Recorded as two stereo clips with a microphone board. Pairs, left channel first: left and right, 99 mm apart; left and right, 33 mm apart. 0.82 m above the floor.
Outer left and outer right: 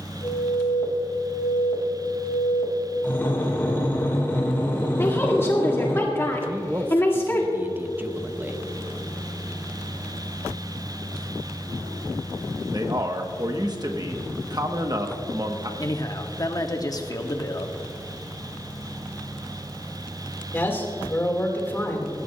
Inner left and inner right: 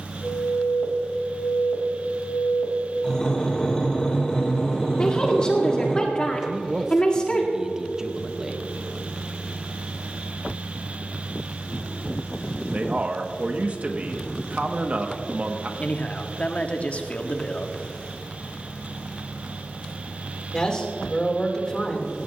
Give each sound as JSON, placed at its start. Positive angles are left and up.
{"t": 0.2, "sound": "an alarm", "side_deg": 25, "distance_m": 3.5}
{"t": 3.0, "sound": "breathing", "side_deg": 20, "distance_m": 2.5}
{"t": 5.0, "sound": "a woman speaking", "side_deg": 20, "distance_m": 1.7}
{"t": 6.4, "sound": "a man speaking", "side_deg": -20, "distance_m": 0.8}
{"t": 12.7, "sound": "a man speaking", "side_deg": -40, "distance_m": 1.4}
{"t": 15.8, "sound": "a man speaking", "side_deg": 35, "distance_m": 1.2}
{"t": 20.5, "sound": "a man speaking", "side_deg": 20, "distance_m": 2.5}